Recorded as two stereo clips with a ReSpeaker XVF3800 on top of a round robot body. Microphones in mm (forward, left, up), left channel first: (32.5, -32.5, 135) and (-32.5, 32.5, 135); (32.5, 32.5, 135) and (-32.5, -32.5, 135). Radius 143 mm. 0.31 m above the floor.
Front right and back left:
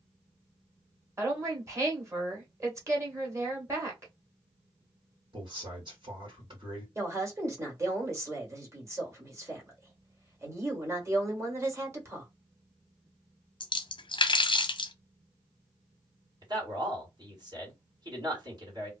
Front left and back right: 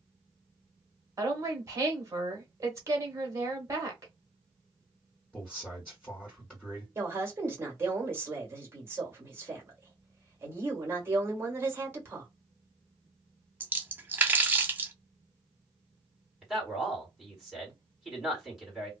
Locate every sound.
1.2 s a woman speaking: straight behind, 1.6 m
5.3 s a man speaking: 125° left, 1.8 m
7.0 s a woman speaking: 175° left, 1.7 m
13.6 s a splash: 65° right, 0.7 m
16.4 s a man speaking: 145° left, 2 m